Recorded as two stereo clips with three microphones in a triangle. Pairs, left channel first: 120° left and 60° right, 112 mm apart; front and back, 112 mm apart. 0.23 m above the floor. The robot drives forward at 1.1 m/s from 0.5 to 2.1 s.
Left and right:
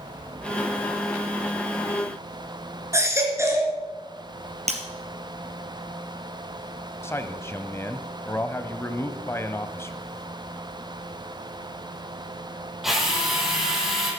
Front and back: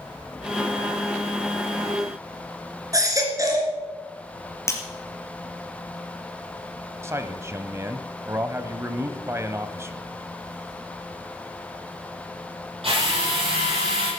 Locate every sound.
2.9 s a baby crying: 125° right, 3 m
4.7 s breaking glass: 65° right, 2.5 m
7.0 s a man speaking: 155° left, 1.0 m
12.8 s a drill: 150° right, 6.5 m